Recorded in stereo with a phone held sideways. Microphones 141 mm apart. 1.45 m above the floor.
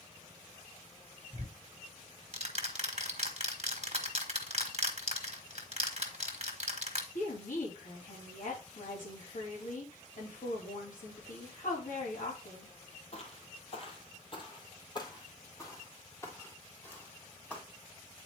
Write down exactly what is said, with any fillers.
"Dear me," cried Henriette, rising hurriedly and full of warm sympathy. "How very awkward."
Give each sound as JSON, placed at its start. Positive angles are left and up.
{"t": 1.3, "sound": "ticking", "side_deg": -55, "distance_m": 1.3}
{"t": 7.2, "sound": "a woman speaking", "side_deg": 75, "distance_m": 4.0}
{"t": 13.1, "sound": "footsteps", "side_deg": 50, "distance_m": 2.0}